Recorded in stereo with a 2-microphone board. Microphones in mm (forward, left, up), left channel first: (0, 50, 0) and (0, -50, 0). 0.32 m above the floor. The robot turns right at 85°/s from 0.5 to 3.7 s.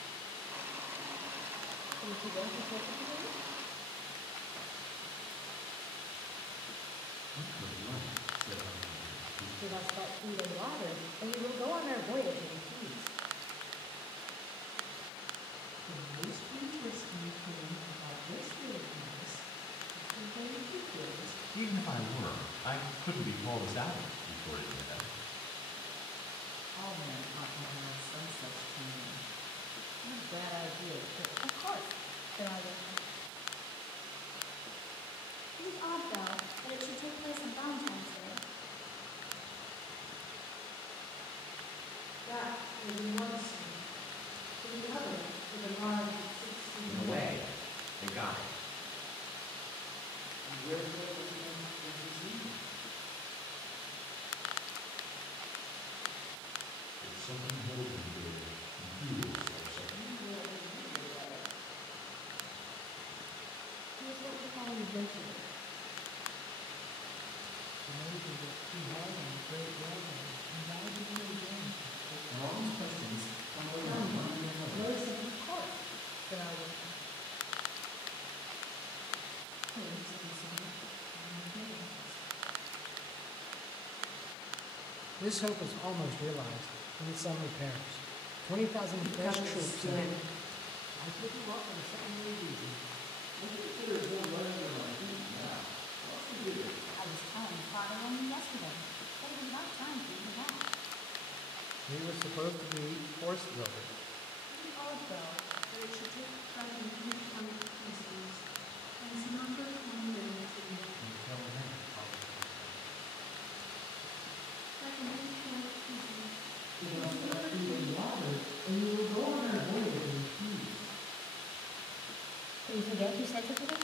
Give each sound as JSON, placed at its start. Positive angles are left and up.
{"t": 2.0, "sound": "a woman speaking", "azimuth_deg": 50, "distance_m": 0.9}
{"t": 7.3, "sound": "a man speaking", "side_deg": -25, "distance_m": 3.0}
{"t": 9.6, "sound": "a woman speaking", "side_deg": -30, "distance_m": 1.2}
{"t": 15.9, "sound": "a woman speaking", "side_deg": -55, "distance_m": 3.0}
{"t": 21.5, "sound": "a man speaking", "side_deg": 50, "distance_m": 2.0}
{"t": 26.8, "sound": "a woman speaking", "side_deg": -55, "distance_m": 3.0}
{"t": 31.4, "sound": "a woman speaking", "side_deg": 35, "distance_m": 1.2}
{"t": 35.6, "sound": "a woman speaking", "side_deg": 70, "distance_m": 2.5}
{"t": 42.3, "sound": "a woman speaking", "side_deg": 25, "distance_m": 5.0}
{"t": 46.9, "sound": "a man speaking", "side_deg": -10, "distance_m": 4.0}
{"t": 50.4, "sound": "a man speaking", "side_deg": -20, "distance_m": 6.0}
{"t": 57.0, "sound": "a man speaking", "side_deg": 10, "distance_m": 5.5}
{"t": 59.9, "sound": "a woman speaking", "side_deg": 15, "distance_m": 4.5}
{"t": 64.0, "sound": "a woman speaking", "side_deg": -15, "distance_m": 2.5}
{"t": 67.9, "sound": "a woman speaking", "side_deg": -15, "distance_m": 1.3}
{"t": 72.3, "sound": "a man speaking", "side_deg": -50, "distance_m": 5.0}
{"t": 73.8, "sound": "a woman speaking", "side_deg": -70, "distance_m": 4.0}
{"t": 75.2, "sound": "a woman speaking", "side_deg": 25, "distance_m": 1.0}
{"t": 79.7, "sound": "a woman speaking", "side_deg": -80, "distance_m": 7.0}
{"t": 85.2, "sound": "a man speaking", "side_deg": -5, "distance_m": 1.0}
{"t": 89.0, "sound": "a woman speaking", "side_deg": 0, "distance_m": 5.0}
{"t": 91.0, "sound": "a man speaking", "side_deg": -45, "distance_m": 1.9}
{"t": 93.4, "sound": "a man speaking", "side_deg": -70, "distance_m": 5.5}
{"t": 97.0, "sound": "a woman speaking", "side_deg": 55, "distance_m": 1.6}
{"t": 101.9, "sound": "a man speaking", "side_deg": 10, "distance_m": 0.9}
{"t": 104.5, "sound": "a woman speaking", "side_deg": 35, "distance_m": 1.9}
{"t": 106.5, "sound": "a woman speaking", "side_deg": 35, "distance_m": 3.5}
{"t": 110.9, "sound": "a man speaking", "side_deg": 10, "distance_m": 2.5}
{"t": 114.8, "sound": "a woman speaking", "side_deg": -30, "distance_m": 4.0}
{"t": 116.8, "sound": "a woman speaking", "side_deg": -55, "distance_m": 5.5}
{"t": 122.7, "sound": "a woman speaking", "side_deg": 5, "distance_m": 1.6}